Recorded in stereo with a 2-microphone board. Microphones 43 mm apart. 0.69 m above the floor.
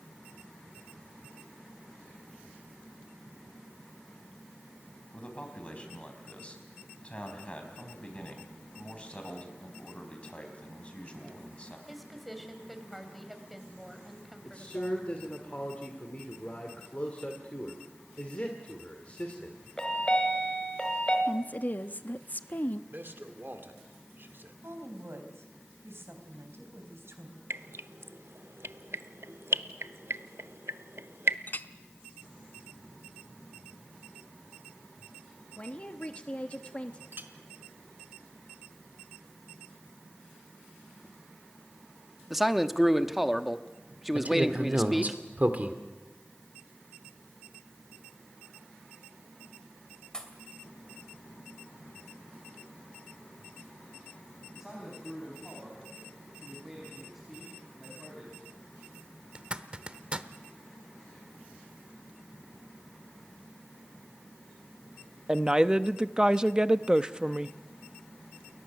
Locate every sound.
5.1 s a man speaking: 30° left (ahead or behind), 4.5 m
11.9 s a woman speaking: centre (ahead or behind), 3.5 m
14.4 s a man speaking: 30° left (ahead or behind), 2.5 m
19.8 s a chime: 20° left (ahead or behind), 3 m
21.3 s a woman speaking: 45° left (ahead or behind), 0.8 m
22.9 s a man speaking: 55° right (ahead or behind), 2.5 m
24.6 s a woman speaking: 80° right, 3.5 m
27.5 s dripping: 80° right, 0.6 m
31.5 s a clink: 50° left (ahead or behind), 0.8 m
35.6 s a man speaking: 30° left (ahead or behind), 1.1 m
37.1 s a clink: 55° right (ahead or behind), 1.7 m
42.3 s a man speaking: 5° right (ahead or behind), 1.0 m
44.1 s a man speaking: 40° right (ahead or behind), 2.5 m
50.1 s a pop: 20° left (ahead or behind), 2.5 m
54.5 s a man speaking: 10° right (ahead or behind), 4.5 m
59.4 s a zipper: 25° right (ahead or behind), 0.9 m
65.3 s a woman speaking: 20° right (ahead or behind), 0.6 m